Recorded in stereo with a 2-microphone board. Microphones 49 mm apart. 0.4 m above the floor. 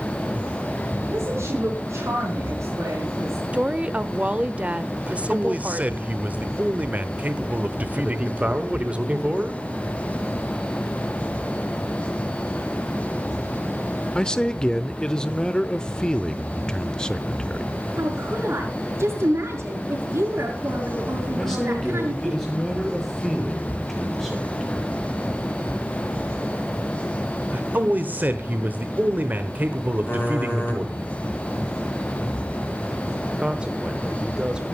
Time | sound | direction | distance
1.1 | a woman speaking | 65° right (ahead or behind) | 4.5 m
3.5 | a woman speaking | 25° right (ahead or behind) | 0.9 m
5.1 | a man speaking | 35° right (ahead or behind) | 1.0 m
8.0 | a man speaking | 30° right (ahead or behind) | 1.6 m
14.2 | a man speaking | 15° left (ahead or behind) | 0.8 m
18.0 | a woman speaking | 65° right (ahead or behind) | 5 m
21.4 | a man speaking | 5° left (ahead or behind) | 8 m
27.5 | a man speaking | 40° right (ahead or behind) | 1.2 m
30.1 | typing on a keyboard | 40° left (ahead or behind) | 6 m
33.4 | a man speaking | 20° right (ahead or behind) | 1.3 m